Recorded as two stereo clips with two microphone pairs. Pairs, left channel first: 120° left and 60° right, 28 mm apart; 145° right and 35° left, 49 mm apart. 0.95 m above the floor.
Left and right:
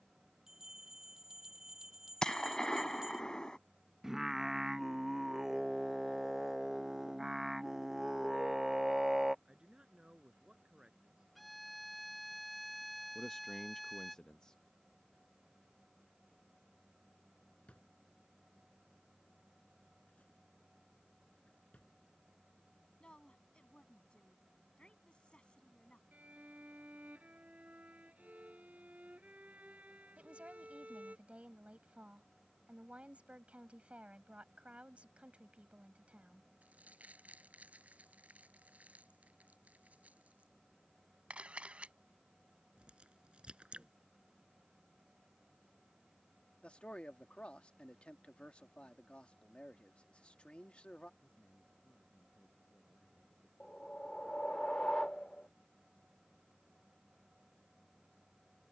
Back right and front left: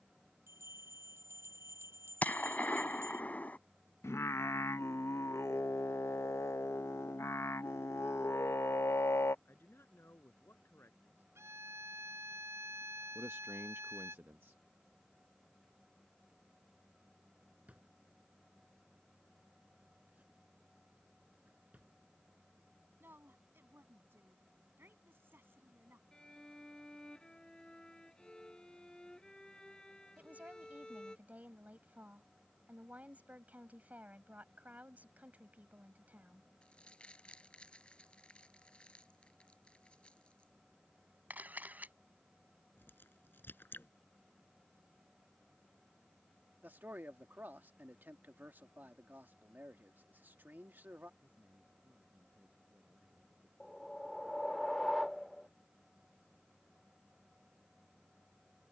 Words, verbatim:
What a strange coincidence. No, it wouldn't do. Great necessity or nothing. It was early evening of a day in the late fall, and the Winesburg County Fair had brought crowds of country people into town. The story of the cross, an attempt to versify the gospel narratives, is a strange survival.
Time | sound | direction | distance
0.5 | a bell | 15° left | ?
2.2 | a gunshot | 175° left | ?
4.0 | singing | 130° right | ?
9.4 | a man speaking | 115° right | ?
11.3 | a violin | 35° left | ?
13.2 | a man speaking | 65° left | ?
17.7 | a drawer | 95° left | ?
23.0 | a woman speaking | 75° left | ?
26.1 | a violin | 70° right | ?
30.2 | a woman speaking | 20° right | ?
36.6 | crumpling | 75° right | ?
41.3 | a camera shutter | 15° right | ?
42.8 | a crack | 105° right | ?
46.6 | a man speaking | 80° left | ?
51.2 | a man speaking | 95° left | ?
53.6 | a whoosh | 135° left | ?